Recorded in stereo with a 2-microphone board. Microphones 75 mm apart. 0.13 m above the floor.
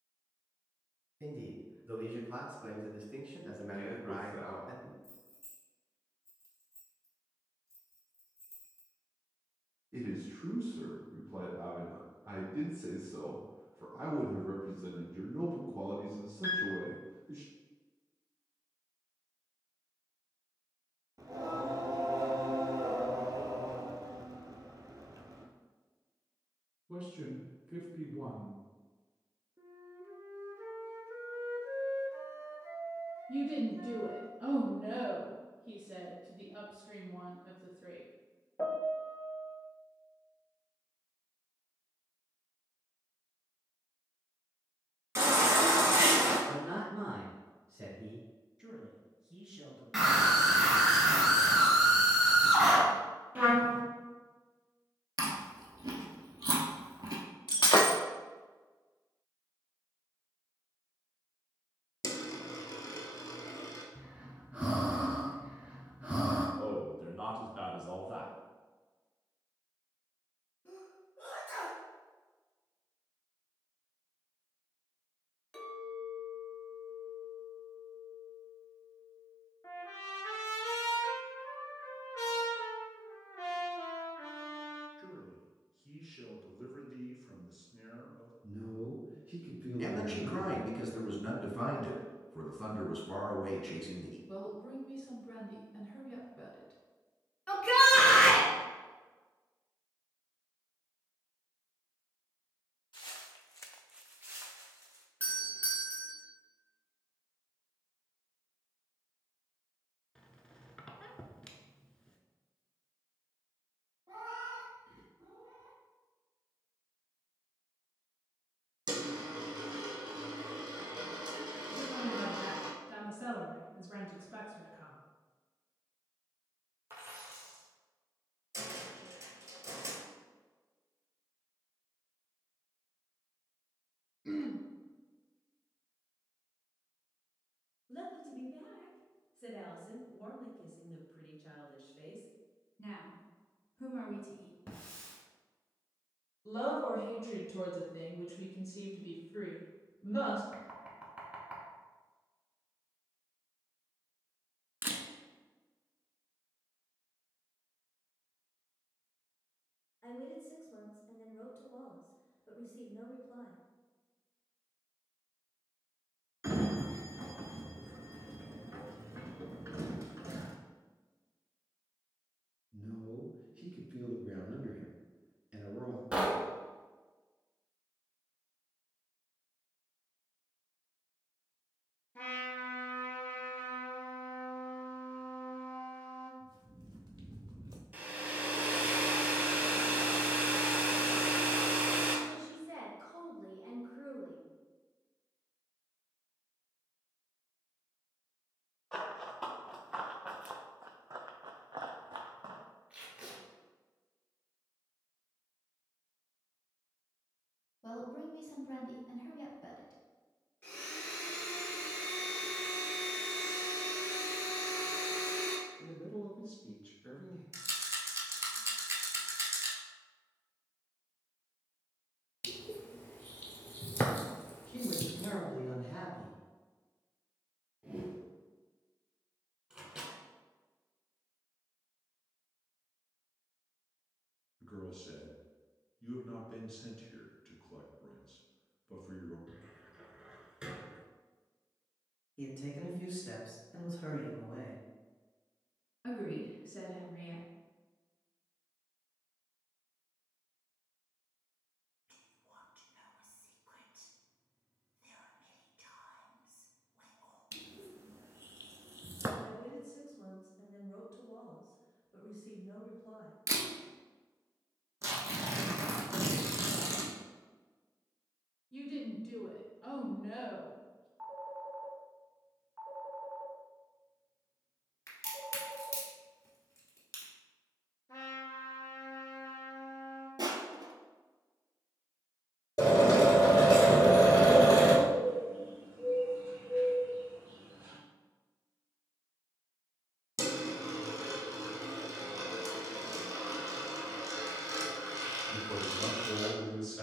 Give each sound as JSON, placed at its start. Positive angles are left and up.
{"t": 1.2, "sound": "a man speaking", "side_deg": -35, "distance_m": 1.5}
{"t": 3.7, "sound": "a man speaking", "side_deg": 25, "distance_m": 1.2}
{"t": 5.0, "sound": "keys jangling", "side_deg": -45, "distance_m": 1.4}
{"t": 9.9, "sound": "a man speaking", "side_deg": -40, "distance_m": 1.6}
{"t": 16.4, "sound": "a piano", "side_deg": -35, "distance_m": 1.5}
{"t": 21.2, "sound": "singing", "side_deg": -55, "distance_m": 0.7}
{"t": 26.9, "sound": "a man speaking", "side_deg": -15, "distance_m": 1.1}
{"t": 29.6, "sound": "a flute", "side_deg": -40, "distance_m": 0.7}
{"t": 33.3, "sound": "a woman speaking", "side_deg": -25, "distance_m": 1.7}
{"t": 38.6, "sound": "a piano", "side_deg": 35, "distance_m": 0.8}
{"t": 45.1, "sound": "a baby crying", "side_deg": -40, "distance_m": 1.6}
{"t": 46.5, "sound": "a man speaking", "side_deg": -40, "distance_m": 1.8}
{"t": 48.6, "sound": "a man speaking", "side_deg": -5, "distance_m": 2.0}
{"t": 49.9, "sound": "a scream", "side_deg": 0, "distance_m": 1.8}
{"t": 53.4, "sound": "a trumpet", "side_deg": -25, "distance_m": 1.2}
{"t": 55.2, "sound": "chewing", "side_deg": -65, "distance_m": 0.9}
{"t": 57.5, "sound": "breaking glass", "side_deg": 80, "distance_m": 1.2}
{"t": 62.0, "sound": "a dropped coin", "side_deg": 50, "distance_m": 0.7}
{"t": 64.0, "sound": "breathing", "side_deg": -20, "distance_m": 1.2}
{"t": 66.6, "sound": "a man speaking", "side_deg": -10, "distance_m": 1.4}
{"t": 70.7, "sound": "a sneeze", "side_deg": 25, "distance_m": 1.5}
{"t": 75.5, "sound": "a clink", "side_deg": 10, "distance_m": 1.2}
{"t": 79.6, "sound": "a trumpet", "side_deg": 50, "distance_m": 1.2}
{"t": 85.0, "sound": "a man speaking", "side_deg": 0, "distance_m": 1.4}
{"t": 88.4, "sound": "a man speaking", "side_deg": -25, "distance_m": 1.2}
{"t": 89.8, "sound": "a man speaking", "side_deg": 0, "distance_m": 1.3}
{"t": 94.3, "sound": "a woman speaking", "side_deg": 20, "distance_m": 1.4}
{"t": 97.5, "sound": "a shout", "side_deg": 20, "distance_m": 1.2}
{"t": 102.9, "sound": "footsteps", "side_deg": 85, "distance_m": 1.3}
{"t": 105.2, "sound": "a doorbell", "side_deg": 25, "distance_m": 1.7}
{"t": 110.2, "sound": "a squeak", "side_deg": 10, "distance_m": 0.6}
{"t": 114.1, "sound": "a cat meowing", "side_deg": -55, "distance_m": 2.0}
{"t": 118.9, "sound": "a dropped coin", "side_deg": -80, "distance_m": 2.0}
{"t": 121.7, "sound": "a woman speaking", "side_deg": -30, "distance_m": 1.6}
{"t": 126.9, "sound": "a dropped coin", "side_deg": -40, "distance_m": 1.8}
{"t": 128.5, "sound": "a cupboard door", "side_deg": -45, "distance_m": 0.9}
{"t": 134.2, "sound": "throat clearing", "side_deg": -5, "distance_m": 0.5}
{"t": 137.9, "sound": "a woman speaking", "side_deg": 15, "distance_m": 1.7}
{"t": 142.8, "sound": "a woman speaking", "side_deg": 35, "distance_m": 1.5}
{"t": 144.7, "sound": "a hiss", "side_deg": 25, "distance_m": 1.9}
{"t": 146.4, "sound": "a woman speaking", "side_deg": 45, "distance_m": 1.8}
{"t": 150.5, "sound": "knocking", "side_deg": -20, "distance_m": 0.9}
{"t": 154.8, "sound": "a camera shutter", "side_deg": -30, "distance_m": 0.5}
{"t": 160.0, "sound": "a woman speaking", "side_deg": 35, "distance_m": 1.9}
{"t": 166.4, "sound": "a sliding door", "side_deg": -45, "distance_m": 0.6}
{"t": 172.7, "sound": "a man speaking", "side_deg": -15, "distance_m": 1.7}
{"t": 176.1, "sound": "knocking", "side_deg": -15, "distance_m": 0.9}
{"t": 182.2, "sound": "a trumpet", "side_deg": 25, "distance_m": 1.1}
{"t": 186.4, "sound": "footsteps", "side_deg": -70, "distance_m": 1.5}
{"t": 187.9, "sound": "a hair dryer", "side_deg": -25, "distance_m": 0.7}
{"t": 192.3, "sound": "a woman speaking", "side_deg": -55, "distance_m": 2.0}
{"t": 198.9, "sound": "running footsteps", "side_deg": 10, "distance_m": 1.3}
{"t": 202.9, "sound": "tape being pulled", "side_deg": -15, "distance_m": 1.6}
{"t": 207.8, "sound": "a woman speaking", "side_deg": 60, "distance_m": 1.8}
{"t": 210.6, "sound": "a blender", "side_deg": 25, "distance_m": 1.8}
{"t": 215.8, "sound": "a man speaking", "side_deg": 20, "distance_m": 1.3}
{"t": 217.5, "sound": "a rattle", "side_deg": -45, "distance_m": 0.7}
{"t": 222.4, "sound": "crushing", "side_deg": 30, "distance_m": 0.7}
{"t": 224.7, "sound": "a man speaking", "side_deg": 25, "distance_m": 1.7}
{"t": 227.8, "sound": "a whoosh", "side_deg": -20, "distance_m": 0.8}
{"t": 229.7, "sound": "a microwave", "side_deg": -10, "distance_m": 1.2}
{"t": 234.6, "sound": "a man speaking", "side_deg": 10, "distance_m": 1.4}
{"t": 239.5, "sound": "a cupboard door", "side_deg": -10, "distance_m": 0.6}
{"t": 242.4, "sound": "a man speaking", "side_deg": 25, "distance_m": 1.8}
{"t": 246.0, "sound": "a woman speaking", "side_deg": 25, "distance_m": 1.7}
{"t": 252.1, "sound": "whispering", "side_deg": -20, "distance_m": 1.7}
{"t": 257.5, "sound": "crushing", "side_deg": -40, "distance_m": 0.5}
{"t": 259.4, "sound": "a woman speaking", "side_deg": 50, "distance_m": 1.9}
{"t": 263.5, "sound": "a camera shutter", "side_deg": -50, "distance_m": 0.7}
{"t": 265.0, "sound": "tearing paper", "side_deg": -40, "distance_m": 0.9}
{"t": 268.7, "sound": "a woman speaking", "side_deg": 10, "distance_m": 1.1}
{"t": 271.2, "sound": "a phone ringing", "side_deg": -15, "distance_m": 0.8}
{"t": 275.1, "sound": "a crack", "side_deg": 45, "distance_m": 1.5}
{"t": 278.1, "sound": "a trumpet", "side_deg": 55, "distance_m": 1.5}
{"t": 280.4, "sound": "crushing", "side_deg": -70, "distance_m": 0.5}
{"t": 282.8, "sound": "a drill", "side_deg": 55, "distance_m": 1.6}
{"t": 285.1, "sound": "a bird", "side_deg": -30, "distance_m": 1.9}
{"t": 290.4, "sound": "a dropped coin", "side_deg": -50, "distance_m": 1.1}
{"t": 295.5, "sound": "a man speaking", "side_deg": 10, "distance_m": 1.8}